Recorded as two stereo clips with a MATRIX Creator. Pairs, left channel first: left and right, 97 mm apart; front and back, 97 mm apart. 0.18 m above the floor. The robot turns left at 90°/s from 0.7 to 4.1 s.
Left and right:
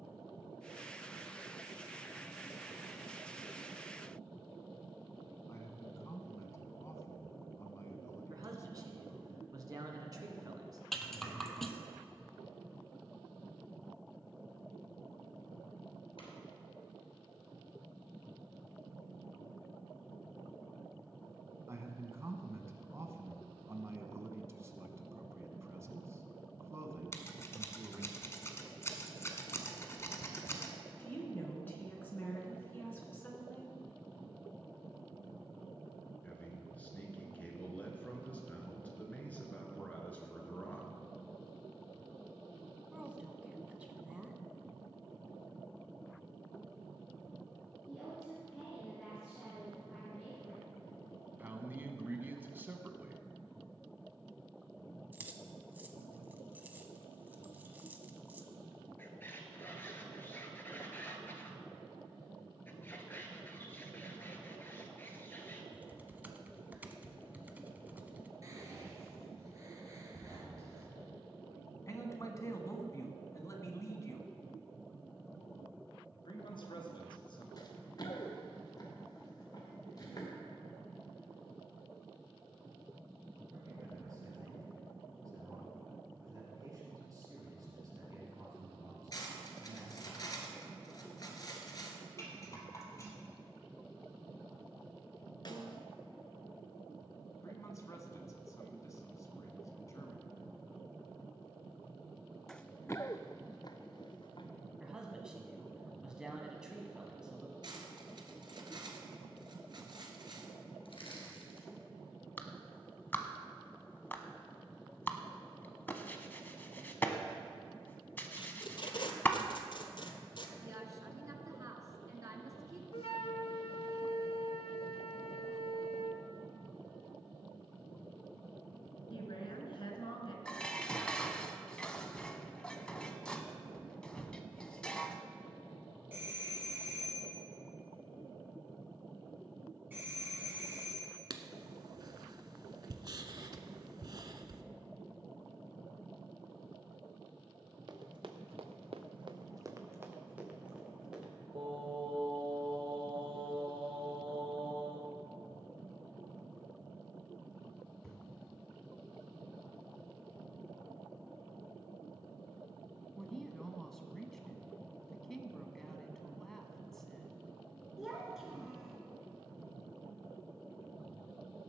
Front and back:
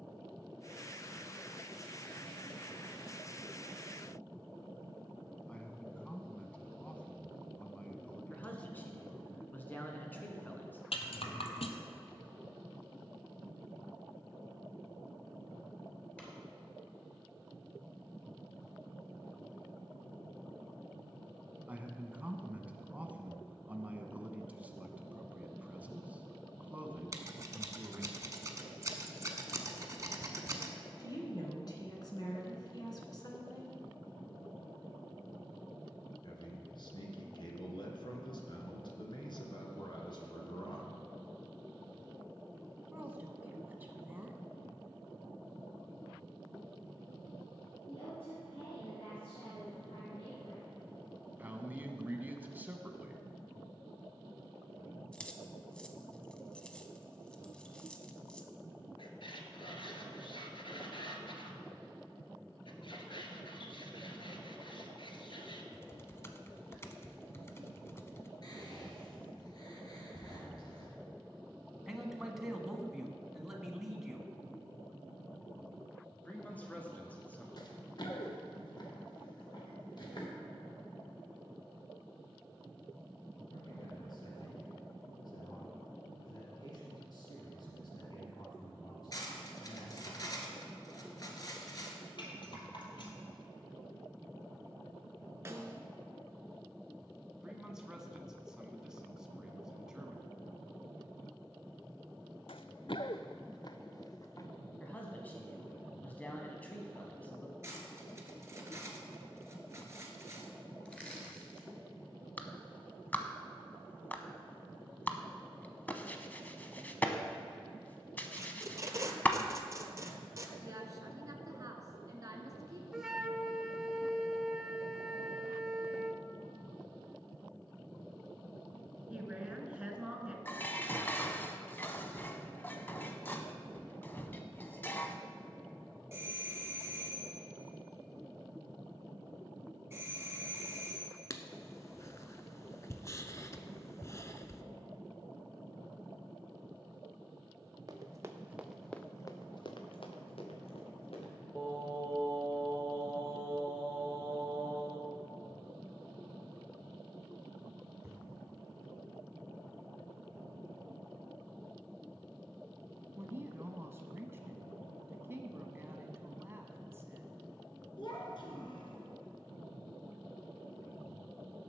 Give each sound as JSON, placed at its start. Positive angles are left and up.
{"t": 5.5, "sound": "a man speaking", "azimuth_deg": 65, "distance_m": 1.1}
{"t": 8.3, "sound": "a man speaking", "azimuth_deg": -65, "distance_m": 1.8}
{"t": 10.9, "sound": "a rattle", "azimuth_deg": 5, "distance_m": 1.2}
{"t": 16.2, "sound": "a pop", "azimuth_deg": 75, "distance_m": 3.0}
{"t": 21.7, "sound": "a man speaking", "azimuth_deg": -120, "distance_m": 1.1}
{"t": 27.1, "sound": "scissors", "azimuth_deg": 140, "distance_m": 1.2}
{"t": 31.0, "sound": "a woman speaking", "azimuth_deg": 25, "distance_m": 2.5}
{"t": 36.2, "sound": "a man speaking", "azimuth_deg": 20, "distance_m": 2.0}
{"t": 42.9, "sound": "a woman speaking", "azimuth_deg": -150, "distance_m": 1.0}
{"t": 47.9, "sound": "a woman speaking", "azimuth_deg": 5, "distance_m": 3.5}
{"t": 51.4, "sound": "a man speaking", "azimuth_deg": -135, "distance_m": 1.1}
{"t": 55.1, "sound": "keys jangling", "azimuth_deg": -60, "distance_m": 0.8}
{"t": 59.0, "sound": "a squeak", "azimuth_deg": 25, "distance_m": 1.2}
{"t": 65.7, "sound": "typing on a keyboard", "azimuth_deg": -30, "distance_m": 0.8}
{"t": 68.4, "sound": "whispering", "azimuth_deg": -40, "distance_m": 3.5}
{"t": 71.9, "sound": "a man speaking", "azimuth_deg": 100, "distance_m": 1.3}
{"t": 76.2, "sound": "a man speaking", "azimuth_deg": 70, "distance_m": 2.0}
{"t": 77.6, "sound": "running footsteps", "azimuth_deg": 40, "distance_m": 1.8}
{"t": 83.5, "sound": "a man speaking", "azimuth_deg": -40, "distance_m": 3.5}
{"t": 89.1, "sound": "cutlery clinking", "azimuth_deg": 45, "distance_m": 1.7}
{"t": 92.2, "sound": "a rattle", "azimuth_deg": 35, "distance_m": 2.0}
{"t": 95.5, "sound": "a snare drum", "azimuth_deg": 120, "distance_m": 1.4}
{"t": 97.4, "sound": "a man speaking", "azimuth_deg": 105, "distance_m": 1.5}
{"t": 102.5, "sound": "running footsteps", "azimuth_deg": 5, "distance_m": 0.5}
{"t": 104.8, "sound": "a man speaking", "azimuth_deg": -25, "distance_m": 1.1}
{"t": 107.6, "sound": "cutlery clinking", "azimuth_deg": -125, "distance_m": 1.7}
{"t": 110.8, "sound": "crushing", "azimuth_deg": 80, "distance_m": 2.5}
{"t": 112.4, "sound": "a clap", "azimuth_deg": 50, "distance_m": 0.8}
{"t": 118.4, "sound": "tape being pulled", "azimuth_deg": 120, "distance_m": 1.2}
{"t": 120.6, "sound": "a woman speaking", "azimuth_deg": -140, "distance_m": 1.8}
{"t": 122.9, "sound": "a flute", "azimuth_deg": 95, "distance_m": 0.8}
{"t": 129.1, "sound": "a woman speaking", "azimuth_deg": 105, "distance_m": 1.9}
{"t": 130.4, "sound": "dishes clattering", "azimuth_deg": 25, "distance_m": 0.7}
{"t": 136.1, "sound": "a doorbell", "azimuth_deg": -145, "distance_m": 1.7}
{"t": 141.3, "sound": "writing", "azimuth_deg": -50, "distance_m": 0.7}
{"t": 147.9, "sound": "running footsteps", "azimuth_deg": -130, "distance_m": 1.7}
{"t": 151.6, "sound": "singing", "azimuth_deg": -65, "distance_m": 2.0}
{"t": 158.0, "sound": "an explosion", "azimuth_deg": 170, "distance_m": 1.7}
{"t": 163.2, "sound": "a woman speaking", "azimuth_deg": 170, "distance_m": 1.0}
{"t": 168.0, "sound": "a child speaking", "azimuth_deg": -5, "distance_m": 1.8}